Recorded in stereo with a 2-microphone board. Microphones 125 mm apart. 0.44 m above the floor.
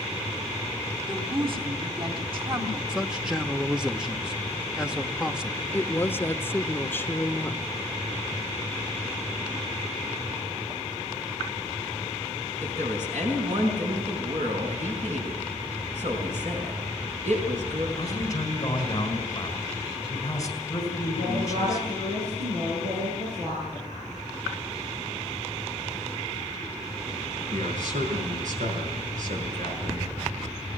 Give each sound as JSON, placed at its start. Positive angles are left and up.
{"t": 1.1, "sound": "a woman speaking", "side_deg": -45, "distance_m": 3.5}
{"t": 2.9, "sound": "a man speaking", "side_deg": -5, "distance_m": 0.9}
{"t": 5.7, "sound": "a woman speaking", "side_deg": 15, "distance_m": 0.9}
{"t": 12.6, "sound": "a woman speaking", "side_deg": -65, "distance_m": 5.5}
{"t": 18.0, "sound": "a man speaking", "side_deg": 25, "distance_m": 5.0}
{"t": 21.2, "sound": "a woman speaking", "side_deg": -65, "distance_m": 9.0}
{"t": 27.5, "sound": "a man speaking", "side_deg": -80, "distance_m": 6.5}